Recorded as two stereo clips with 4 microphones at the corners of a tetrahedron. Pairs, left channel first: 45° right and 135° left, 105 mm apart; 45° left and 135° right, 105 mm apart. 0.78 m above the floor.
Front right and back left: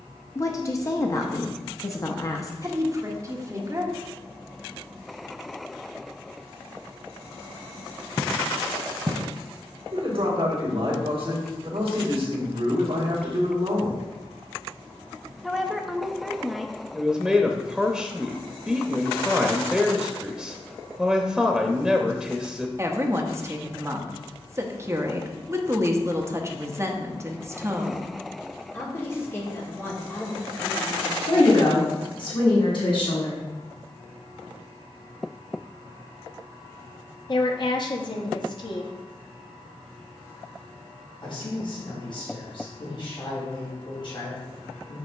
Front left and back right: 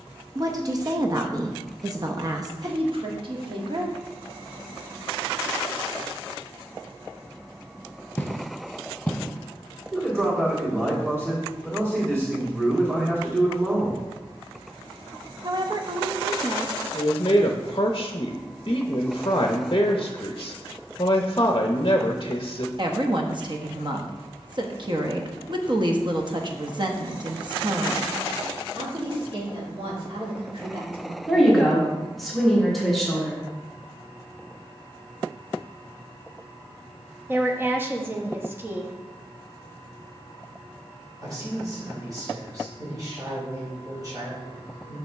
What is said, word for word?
What did you say about me? Isabel asked. Have you pricked your finger? You can drop out if you like, Watson, but I'll see this thing through if I have to do it alone. However, on the business, it was made of parchment, beaten and fried in bear's grease. Well, I thought I never tasted. Everyone has taken him up, said the curate, with the least little touch of resentment in his tone. Anthony escaped at once out of the house. There you go, swinging her to his shoulder. There were ashes in his tea. I've seen him sit on these stairs, then he shied away in the old chair.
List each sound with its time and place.
0.3 s a woman speaking: 90° right, 0.6 m
2.6 s a woman speaking: 165° right, 1.3 m
8.2 s footsteps: 5° left, 0.8 m; by 9.3 s 125° left, 1.5 m
9.9 s a man speaking: 165° left, 2.5 m
15.4 s a woman speaking: 135° right, 0.6 m
16.9 s a man speaking: 50° left, 0.6 m
22.8 s a woman speaking: 165° right, 1.0 m
28.7 s a woman speaking: 110° right, 2.0 m
31.3 s a woman speaking: 45° right, 1.5 m
37.3 s a woman speaking: 70° right, 1.0 m
41.2 s a man speaking: 80° right, 3.5 m